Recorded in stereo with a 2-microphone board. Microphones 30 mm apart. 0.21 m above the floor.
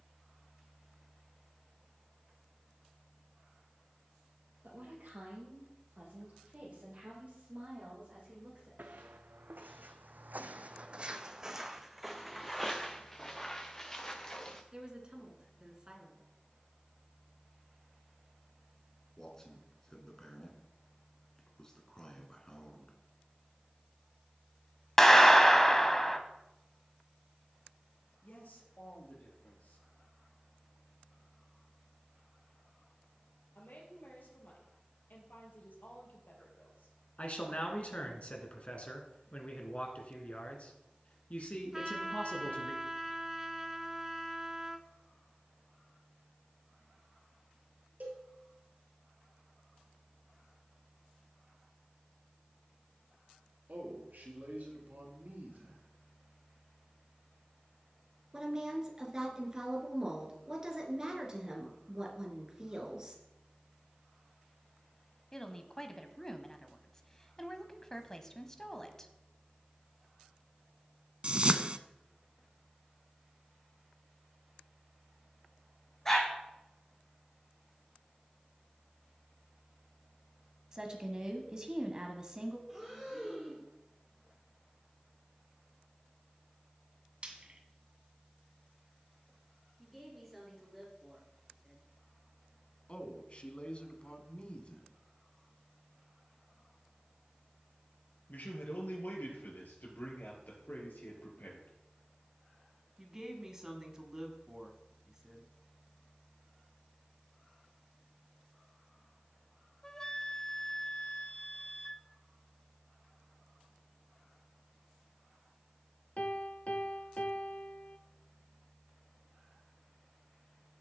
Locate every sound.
4.6 s a woman speaking: 65° right (ahead or behind), 6 m; by 8.7 s 45° right (ahead or behind), 9 m
8.8 s footsteps: 70° right (ahead or behind), 1.2 m; by 14.6 s 25° left (ahead or behind), 2 m
14.7 s a woman speaking: 30° right (ahead or behind), 2.5 m
19.2 s a man speaking: 20° left (ahead or behind), 2.5 m
25.0 s a clap: 15° left (ahead or behind), 1.1 m
28.2 s a man speaking: 55° left (ahead or behind), 4 m
33.5 s a woman speaking: 75° left (ahead or behind), 5 m
37.2 s a man speaking: 45° left (ahead or behind), 2.5 m
41.7 s a trumpet: 15° right (ahead or behind), 0.6 m
48.0 s a cowbell: 65° right (ahead or behind), 3 m
53.7 s a man speaking: 70° right (ahead or behind), 4.5 m
58.3 s a woman speaking: 25° right (ahead or behind), 2.5 m
65.3 s a woman speaking: 20° left (ahead or behind), 1.0 m
71.2 s a whoosh: 35° right (ahead or behind), 0.5 m
76.0 s a dog barking: 10° left (ahead or behind), 2.5 m
80.7 s a woman speaking: 25° right (ahead or behind), 1.1 m
82.7 s breathing: 10° right (ahead or behind), 6 m
87.2 s frying: 35° right (ahead or behind), 1.7 m
89.8 s a woman speaking: centre (ahead or behind), 4 m
92.9 s a man speaking: 35° left (ahead or behind), 1.5 m
98.3 s a man speaking: 75° left (ahead or behind), 4.5 m
103.0 s a woman speaking: 20° right (ahead or behind), 2.0 m
109.8 s a flute: 25° left (ahead or behind), 0.6 m
116.2 s a piano: 50° left (ahead or behind), 0.8 m